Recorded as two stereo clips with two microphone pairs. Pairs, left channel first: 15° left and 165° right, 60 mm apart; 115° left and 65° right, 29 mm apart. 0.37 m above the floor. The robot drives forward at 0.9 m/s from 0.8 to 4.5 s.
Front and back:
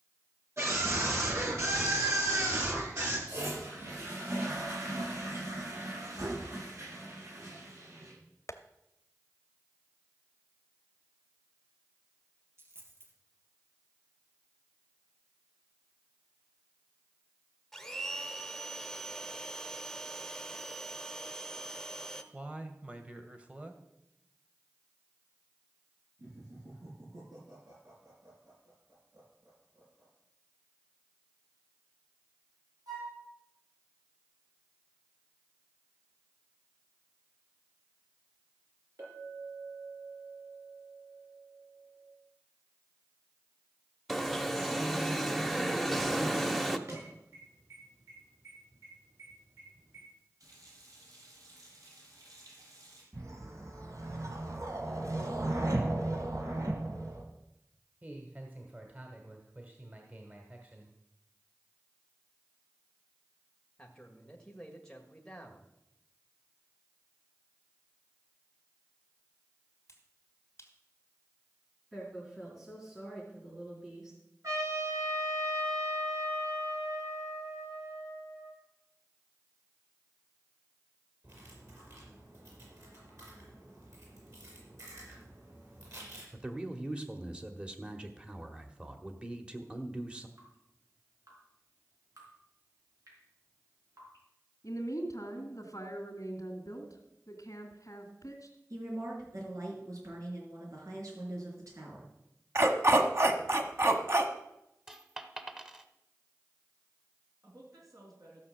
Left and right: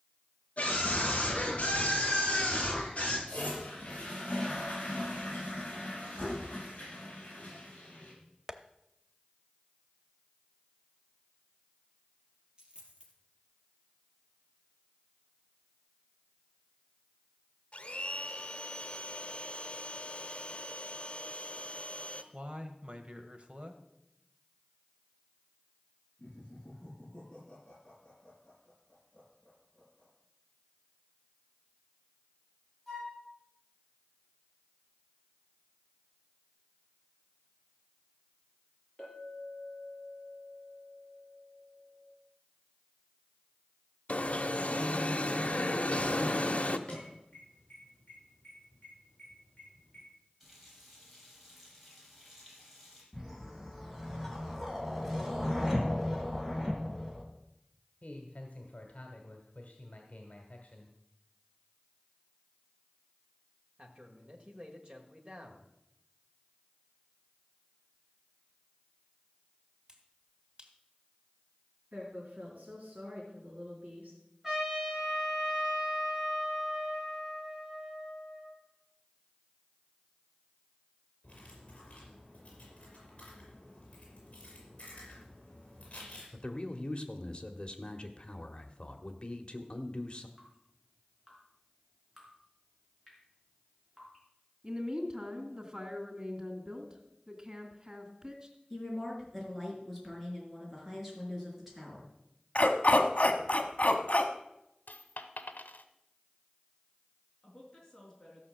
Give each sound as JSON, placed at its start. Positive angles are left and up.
{"t": 0.6, "sound": "a scream", "azimuth_deg": 155, "distance_m": 4.5}
{"t": 3.3, "sound": "a toilet flushing", "azimuth_deg": 160, "distance_m": 7.0}
{"t": 8.5, "sound": "tapping", "azimuth_deg": 0, "distance_m": 0.8}
{"t": 12.6, "sound": "a dropped coin", "azimuth_deg": -120, "distance_m": 3.0}
{"t": 17.7, "sound": "a blender", "azimuth_deg": 100, "distance_m": 0.9}
{"t": 22.3, "sound": "a man speaking", "azimuth_deg": -100, "distance_m": 1.5}
{"t": 26.2, "sound": "laughter", "azimuth_deg": -170, "distance_m": 7.5}
{"t": 32.9, "sound": "a flute", "azimuth_deg": -160, "distance_m": 7.0}
{"t": 39.0, "sound": "a clink", "azimuth_deg": -175, "distance_m": 6.5}
{"t": 44.1, "sound": "an alarm", "azimuth_deg": 105, "distance_m": 0.8}
{"t": 46.9, "sound": "an alarm", "azimuth_deg": 170, "distance_m": 6.0}
{"t": 50.4, "sound": "a running tap", "azimuth_deg": -150, "distance_m": 6.0}
{"t": 53.1, "sound": "a whoosh", "azimuth_deg": -145, "distance_m": 2.0}
{"t": 58.0, "sound": "a man speaking", "azimuth_deg": 140, "distance_m": 1.5}
{"t": 63.8, "sound": "a man speaking", "azimuth_deg": -60, "distance_m": 1.6}
{"t": 69.9, "sound": "a finger snap", "azimuth_deg": -20, "distance_m": 2.5}
{"t": 71.9, "sound": "a woman speaking", "azimuth_deg": -85, "distance_m": 4.0}
{"t": 74.4, "sound": "a trumpet", "azimuth_deg": -135, "distance_m": 3.5}
{"t": 81.2, "sound": "cutlery clinking", "azimuth_deg": 165, "distance_m": 5.0}
{"t": 86.3, "sound": "a man speaking", "azimuth_deg": 140, "distance_m": 1.3}
{"t": 90.4, "sound": "dripping", "azimuth_deg": -145, "distance_m": 4.0}
{"t": 94.6, "sound": "a woman speaking", "azimuth_deg": -5, "distance_m": 2.5}
{"t": 98.7, "sound": "a woman speaking", "azimuth_deg": -145, "distance_m": 5.5}
{"t": 102.5, "sound": "a dog barking", "azimuth_deg": 155, "distance_m": 1.1}
{"t": 104.9, "sound": "a dropped coin", "azimuth_deg": 115, "distance_m": 0.9}
{"t": 107.4, "sound": "a woman speaking", "azimuth_deg": -170, "distance_m": 5.0}